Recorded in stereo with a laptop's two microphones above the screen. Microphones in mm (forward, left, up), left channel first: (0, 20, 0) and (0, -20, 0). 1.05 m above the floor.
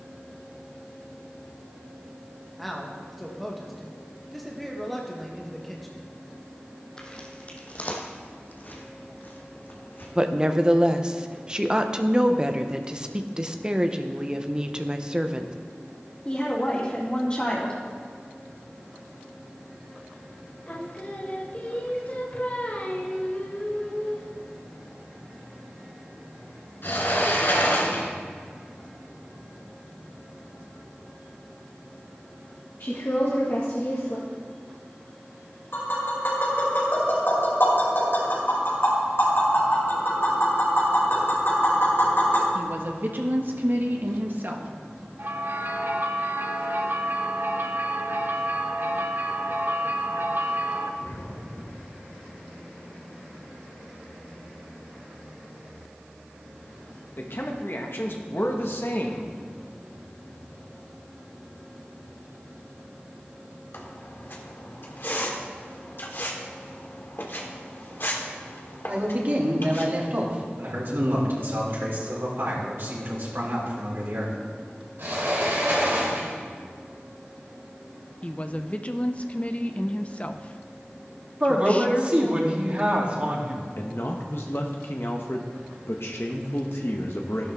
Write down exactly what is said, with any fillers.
Al, still protesting, disappeared reluctantly into the kitchen. But nevertheless, she ought to know better than to speak disparagingly of me to my servant. He had a wife and one child. She curls her fastidious lip. He was a vigilance committee in himself. The chemical reactions were the same. I will begin where I left off. The herdsman looked and saw the traces of a fire which seemed to have sprung up from under the earth. He was a vigilance committee in himself. But let's see what he has on him. And naught was left King Alfred but shameful tears of rage.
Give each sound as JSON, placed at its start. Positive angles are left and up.
{"t": 2.6, "sound": "a man speaking", "side_deg": 0, "distance_m": 1.0}
{"t": 7.0, "sound": "footsteps", "side_deg": 25, "distance_m": 1.6}
{"t": 10.2, "sound": "a woman speaking", "side_deg": -25, "distance_m": 0.6}
{"t": 16.2, "sound": "a woman speaking", "side_deg": 30, "distance_m": 2.5}
{"t": 20.7, "sound": "singing", "side_deg": 40, "distance_m": 1.6}
{"t": 26.8, "sound": "a sliding door", "side_deg": 65, "distance_m": 2.0}
{"t": 32.8, "sound": "a woman speaking", "side_deg": 60, "distance_m": 1.4}
{"t": 35.7, "sound": "tapping", "side_deg": 70, "distance_m": 4.5}
{"t": 42.5, "sound": "a woman speaking", "side_deg": -60, "distance_m": 1.4}
{"t": 45.2, "sound": "a bell", "side_deg": -60, "distance_m": 1.0}
{"t": 51.0, "sound": "an explosion", "side_deg": 70, "distance_m": 3.5}
{"t": 57.2, "sound": "a man speaking", "side_deg": 60, "distance_m": 1.3}
{"t": 63.7, "sound": "a squeak", "side_deg": 60, "distance_m": 1.7}
{"t": 68.9, "sound": "a man speaking", "side_deg": -40, "distance_m": 2.5}
{"t": 70.6, "sound": "a man speaking", "side_deg": -65, "distance_m": 4.0}
{"t": 75.0, "sound": "a sliding door", "side_deg": -60, "distance_m": 3.0}
{"t": 78.2, "sound": "a woman speaking", "side_deg": 30, "distance_m": 0.5}
{"t": 81.4, "sound": "a man speaking", "side_deg": -35, "distance_m": 3.0}
{"t": 83.8, "sound": "a man speaking", "side_deg": 70, "distance_m": 1.0}